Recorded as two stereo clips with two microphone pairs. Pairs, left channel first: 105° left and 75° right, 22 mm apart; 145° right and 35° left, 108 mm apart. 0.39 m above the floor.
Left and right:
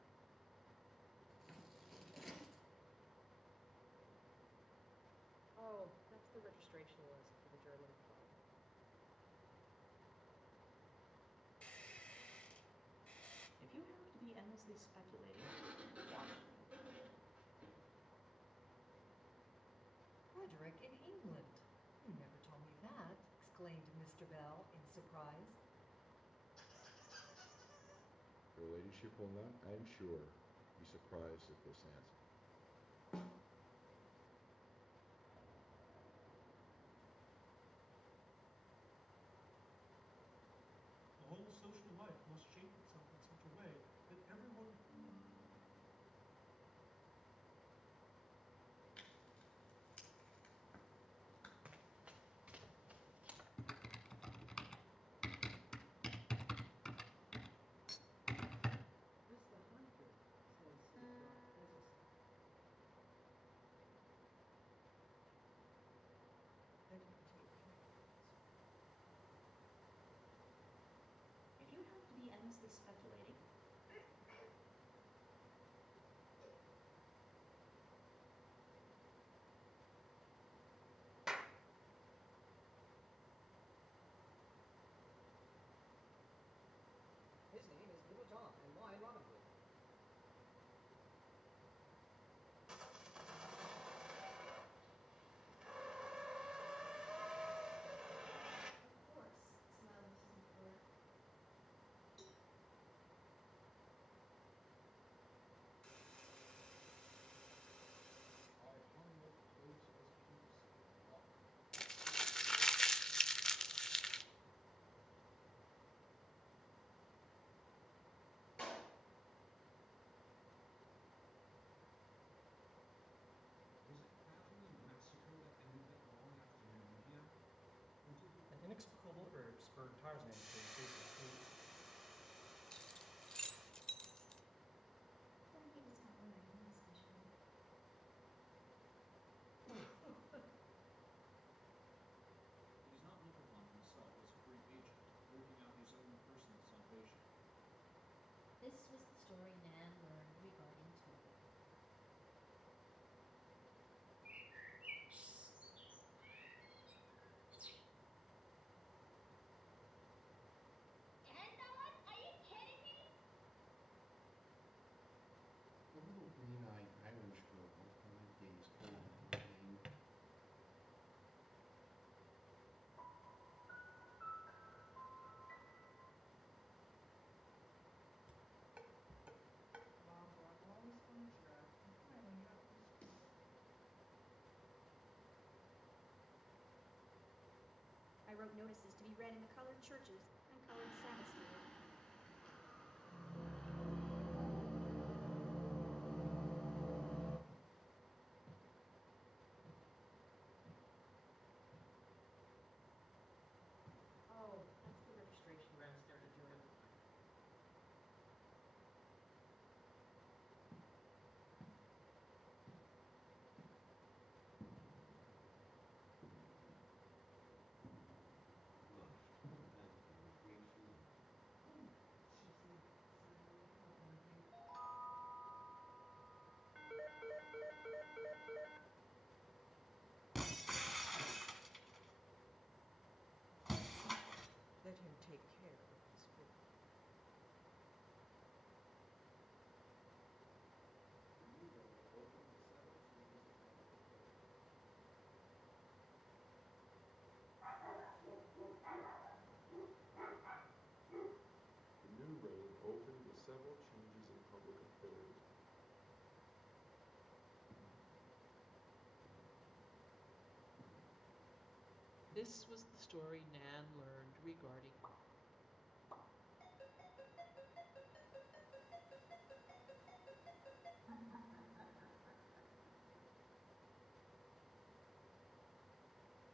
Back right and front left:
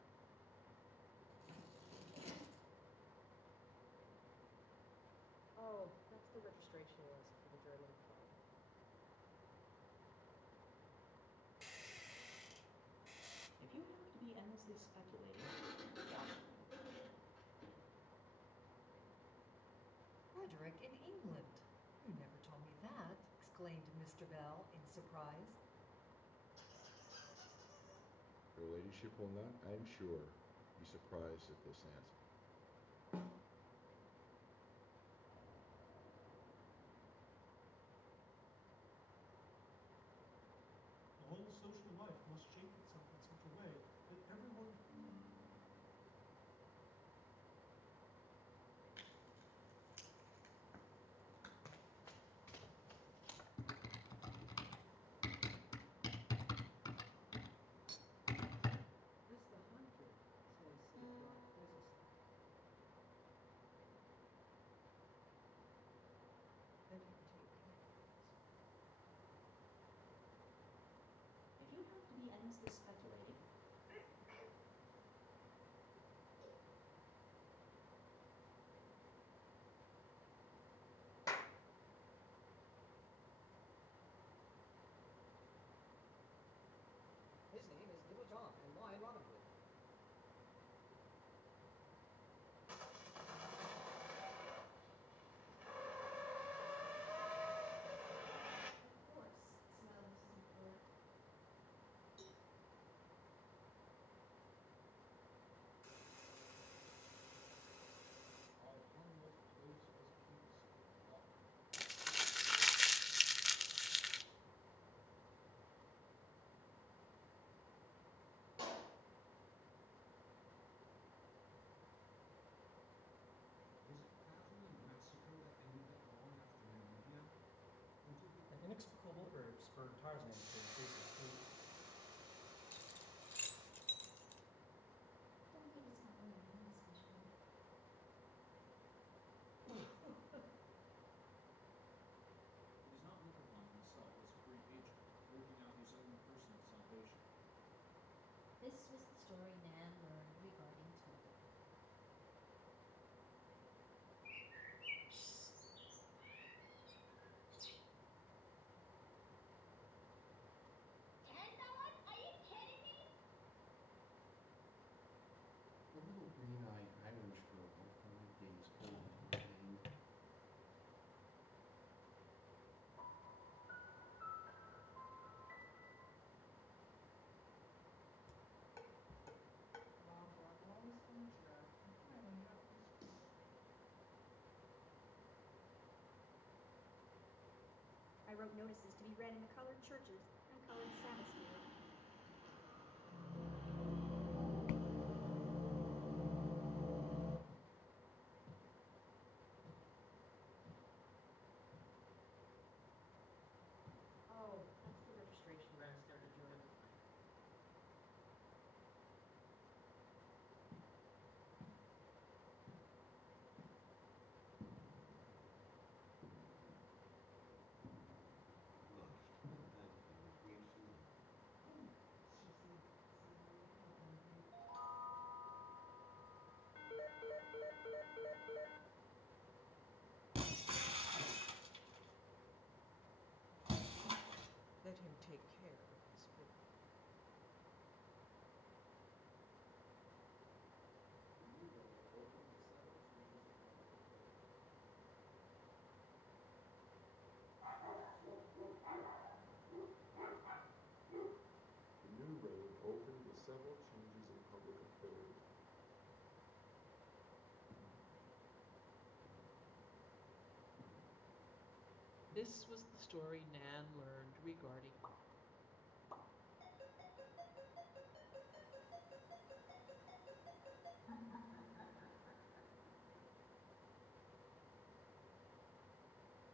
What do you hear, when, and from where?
1.3 s scissors: 20° left, 3.5 m
5.6 s a woman speaking: 115° right, 1.1 m
11.6 s a squeak: 120° left, 0.8 m
13.6 s a woman speaking: 20° left, 2.5 m
15.3 s a sliding door: 55° right, 3 m
20.3 s a woman speaking: 125° left, 1.6 m
26.6 s a squeak: 40° left, 7 m
28.6 s a man speaking: 125° left, 0.8 m
33.1 s a snare drum: 85° left, 0.9 m
35.3 s an explosion: straight behind, 2.5 m
41.2 s a man speaking: 105° right, 2.5 m
44.9 s a ringtone: 10° left, 7 m
49.0 s tearing paper: 100° left, 2.5 m
51.6 s running footsteps: 85° right, 1.6 m; by 53.5 s 75° right, 3.5 m
53.6 s typing on a keyboard: 165° left, 0.9 m
57.9 s a clink: 15° left, 0.7 m
59.3 s a man speaking: 45° right, 3.5 m
61.0 s a guitar: 45° left, 5 m
66.9 s a woman speaking: 115° left, 2.5 m
71.6 s a woman speaking: 15° right, 3 m
73.9 s a sneeze: 110° left, 1.8 m
76.4 s a cowbell: 35° left, 6.5 m
81.3 s a clap: 125° right, 1.0 m
87.5 s a man speaking: 65° right, 1.2 m
92.7 s sawing: 35° right, 1.6 m
98.8 s a woman speaking: 25° left, 2.5 m
102.2 s a cowbell: 10° left, 2.5 m
105.8 s a buzzer: 150° left, 4 m
108.6 s a man speaking: 50° left, 2.5 m
111.7 s crumpling: 120° left, 0.5 m
118.6 s a clap: 70° left, 6.5 m
123.8 s a man speaking: 155° left, 4 m
128.5 s a man speaking: 155° right, 1.9 m
130.3 s frying: 10° left, 1.6 m
132.7 s keys jangling: 150° left, 0.7 m
135.5 s a woman speaking: 10° right, 3.5 m
139.6 s a giggle: 35° left, 1.8 m
142.8 s a man speaking: 20° right, 3.5 m
148.6 s a woman speaking: 100° left, 1.8 m
154.2 s a bird: 70° right, 3 m
161.2 s a shout: 150° left, 4.5 m
165.9 s a man speaking: 30° right, 3 m
168.8 s a drawer: 130° right, 0.8 m
173.0 s a piano: 105° left, 4 m
178.3 s dishes clattering: 90° right, 1.7 m
180.0 s a woman speaking: 175° left, 2.5 m
183.0 s a snare drum: 80° left, 6 m
188.3 s a woman speaking: 125° right, 1.1 m
190.7 s singing: 50° left, 2 m
197.5 s footsteps: straight ahead, 4.5 m; by 205.1 s 15° left, 8 m
204.3 s a woman speaking: 110° left, 4 m
205.8 s a man speaking: 145° left, 4.5 m
210.7 s footsteps: 50° left, 1.8 m; by 213.8 s 25° right, 4 m
214.6 s footsteps: 30° left, 1.2 m; by 219.7 s 100° left, 4 m
218.7 s a man speaking: 125° left, 4.5 m
221.6 s a woman speaking: 50° left, 5 m
224.5 s a chime: 15° left, 1.0 m
226.8 s a phone ringing: 150° right, 0.8 m
230.3 s breaking glass: 15° left, 1.2 m
234.8 s a woman speaking: 50° right, 1.0 m
241.4 s a man speaking: 70° left, 6.5 m
247.6 s a dog barking: 20° left, 6 m
252.0 s a man speaking: 35° left, 1.4 m
257.7 s footsteps: 50° right, 1.7 m; by 263.1 s straight ahead, 4.5 m
262.4 s a woman speaking: 155° left, 0.8 m
265.0 s a pop: 135° left, 4.5 m
266.6 s a ringtone: 65° left, 4 m
271.1 s laughter: 75° right, 2.5 m